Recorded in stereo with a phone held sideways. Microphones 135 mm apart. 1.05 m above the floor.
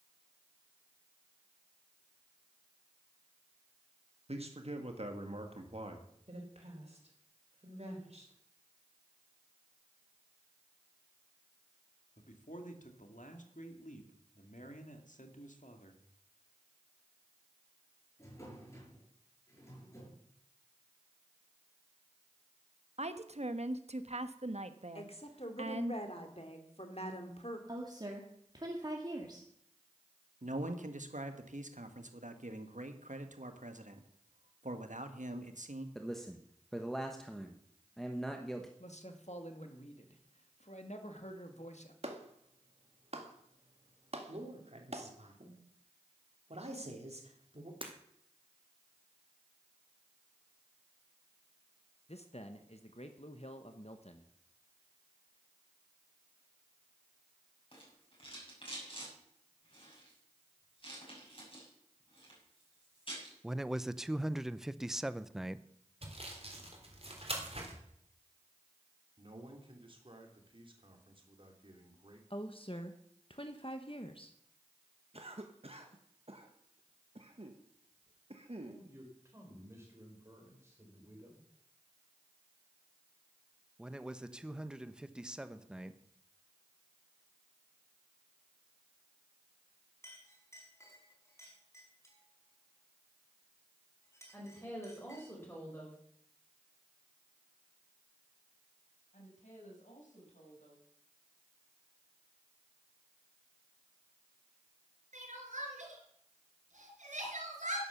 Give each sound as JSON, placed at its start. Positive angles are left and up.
{"t": 4.3, "sound": "a man speaking", "side_deg": -50, "distance_m": 1.8}
{"t": 6.3, "sound": "a woman speaking", "side_deg": -55, "distance_m": 4.0}
{"t": 12.2, "sound": "a man speaking", "side_deg": 75, "distance_m": 2.5}
{"t": 18.2, "sound": "a drawer", "side_deg": 25, "distance_m": 6.0}
{"t": 23.0, "sound": "a woman speaking", "side_deg": -55, "distance_m": 1.1}
{"t": 24.9, "sound": "a woman speaking", "side_deg": 50, "distance_m": 2.5}
{"t": 27.7, "sound": "a woman speaking", "side_deg": -30, "distance_m": 2.0}
{"t": 30.4, "sound": "a man speaking", "side_deg": -70, "distance_m": 1.7}
{"t": 36.0, "sound": "a man speaking", "side_deg": 0, "distance_m": 1.2}
{"t": 38.8, "sound": "a man speaking", "side_deg": 60, "distance_m": 2.0}
{"t": 42.0, "sound": "a clap", "side_deg": -50, "distance_m": 1.9}
{"t": 44.3, "sound": "a man speaking", "side_deg": -55, "distance_m": 3.0}
{"t": 47.8, "sound": "breaking glass", "side_deg": -40, "distance_m": 2.5}
{"t": 52.1, "sound": "a man speaking", "side_deg": 55, "distance_m": 1.0}
{"t": 57.7, "sound": "a rattle", "side_deg": 45, "distance_m": 6.5}
{"t": 63.4, "sound": "a man speaking", "side_deg": -5, "distance_m": 0.6}
{"t": 66.0, "sound": "sawing", "side_deg": -50, "distance_m": 3.5}
{"t": 69.2, "sound": "a man speaking", "side_deg": -40, "distance_m": 3.0}
{"t": 72.3, "sound": "a woman speaking", "side_deg": 45, "distance_m": 1.1}
{"t": 75.1, "sound": "a cough", "side_deg": -50, "distance_m": 1.3}
{"t": 78.7, "sound": "a man speaking", "side_deg": -20, "distance_m": 4.0}
{"t": 83.8, "sound": "a man speaking", "side_deg": -5, "distance_m": 1.0}
{"t": 90.0, "sound": "a clink", "side_deg": 20, "distance_m": 5.0}
{"t": 94.3, "sound": "a woman speaking", "side_deg": 20, "distance_m": 4.5}
{"t": 99.1, "sound": "a woman speaking", "side_deg": 70, "distance_m": 6.0}
{"t": 105.1, "sound": "crying", "side_deg": -65, "distance_m": 3.5}